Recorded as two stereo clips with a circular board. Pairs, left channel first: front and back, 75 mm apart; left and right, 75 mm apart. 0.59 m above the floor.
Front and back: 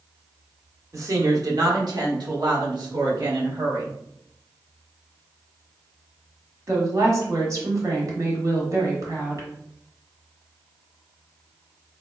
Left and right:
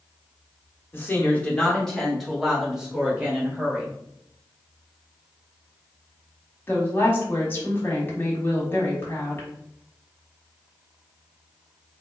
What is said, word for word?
The seniors did not intend to allow them to score again in a hurry. Those last words from Frank made Will very proud.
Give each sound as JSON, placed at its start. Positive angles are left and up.
{"t": 0.9, "sound": "a woman speaking", "azimuth_deg": 145, "distance_m": 1.1}
{"t": 6.7, "sound": "a woman speaking", "azimuth_deg": 145, "distance_m": 1.5}